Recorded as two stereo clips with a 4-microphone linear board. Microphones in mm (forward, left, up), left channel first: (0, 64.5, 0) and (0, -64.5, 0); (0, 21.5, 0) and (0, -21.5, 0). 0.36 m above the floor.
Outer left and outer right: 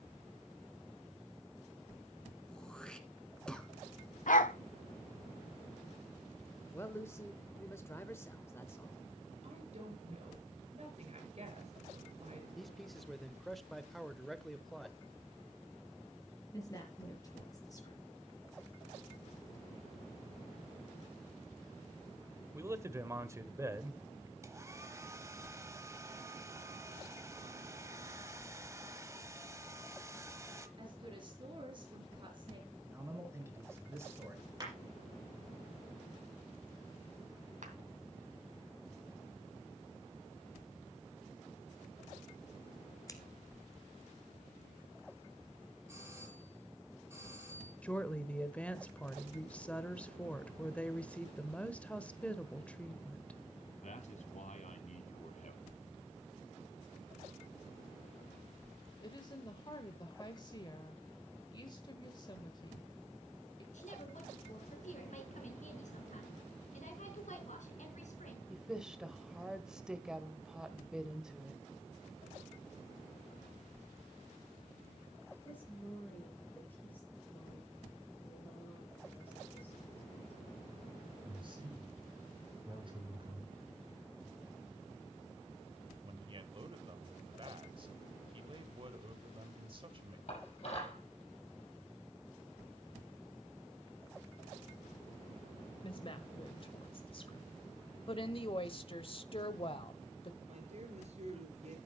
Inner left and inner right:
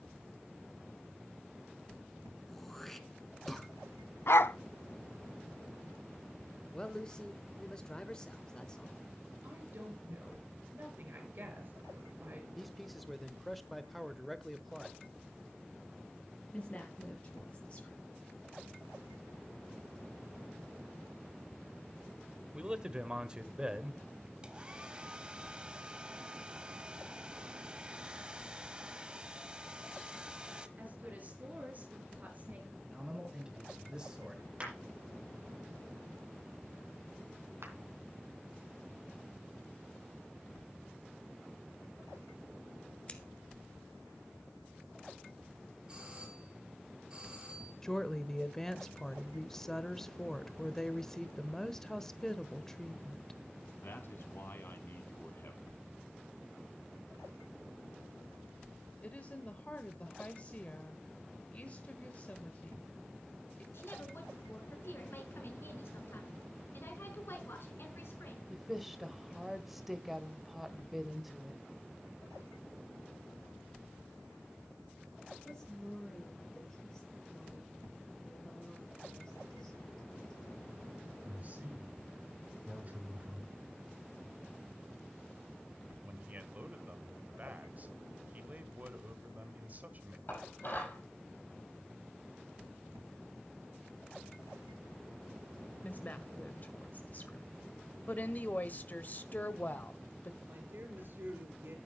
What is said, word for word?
Well, Lucy, we must drive ourselves, that's all. I don't know. Nothing, I guess. I... These pieces were then crushed by power directly applied. Miss Mac moved towards the screen. We lifted him onto the bed. As good as spores, caught snake. Phenomenal entities of this sort. Shortly, the advance party reached Sutter's Fort, where they received the most hospitable treatment. That is why I need your help. It is in the heart of the High Sierra, east of Yosemite. It's never was before, but here it might come in handy sometime. And I've had to whitewash it every spring. He fished a hard stick out of the pot and bit into it. This mooring of the piece that flowed for long hours of discontent. I see, Marshal LeDroit. When he had loaded them with the bags, he laid wood over them in such a manner. Miss Mac moved towards the screen. Put in the oysters, stir well. The... My dear Monsieur le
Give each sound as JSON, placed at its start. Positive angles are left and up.
{"t": 2.5, "sound": "throat clearing", "side_deg": 5, "distance_m": 1.3}
{"t": 4.3, "sound": "a dog barking", "side_deg": 85, "distance_m": 0.7}
{"t": 6.7, "sound": "a man speaking", "side_deg": 20, "distance_m": 0.8}
{"t": 9.4, "sound": "a woman speaking", "side_deg": -55, "distance_m": 5.0}
{"t": 12.6, "sound": "a man speaking", "side_deg": 0, "distance_m": 0.9}
{"t": 16.5, "sound": "a woman speaking", "side_deg": 30, "distance_m": 6.5}
{"t": 22.5, "sound": "a man speaking", "side_deg": -20, "distance_m": 1.0}
{"t": 24.4, "sound": "a hair dryer", "side_deg": -25, "distance_m": 1.1}
{"t": 30.8, "sound": "a woman speaking", "side_deg": -40, "distance_m": 5.5}
{"t": 32.8, "sound": "a man speaking", "side_deg": -20, "distance_m": 2.5}
{"t": 34.6, "sound": "a clap", "side_deg": -30, "distance_m": 6.0}
{"t": 37.6, "sound": "a clap", "side_deg": -70, "distance_m": 3.0}
{"t": 43.1, "sound": "scissors", "side_deg": 25, "distance_m": 1.5}
{"t": 45.9, "sound": "a doorbell", "side_deg": -20, "distance_m": 8.0}
{"t": 47.8, "sound": "a woman speaking", "side_deg": 10, "distance_m": 1.0}
{"t": 53.8, "sound": "a man speaking", "side_deg": 65, "distance_m": 2.5}
{"t": 59.0, "sound": "a woman speaking", "side_deg": 35, "distance_m": 1.1}
{"t": 63.7, "sound": "a woman speaking", "side_deg": 70, "distance_m": 5.0}
{"t": 68.5, "sound": "a woman speaking", "side_deg": -5, "distance_m": 1.5}
{"t": 75.5, "sound": "a woman speaking", "side_deg": 15, "distance_m": 7.0}
{"t": 81.2, "sound": "a man speaking", "side_deg": -40, "distance_m": 6.0}
{"t": 86.0, "sound": "a man speaking", "side_deg": -40, "distance_m": 1.4}
{"t": 90.3, "sound": "dishes clattering", "side_deg": 55, "distance_m": 7.0}
{"t": 95.8, "sound": "a woman speaking", "side_deg": 45, "distance_m": 1.8}
{"t": 98.1, "sound": "a woman speaking", "side_deg": 45, "distance_m": 1.1}
{"t": 100.4, "sound": "a man speaking", "side_deg": -60, "distance_m": 5.0}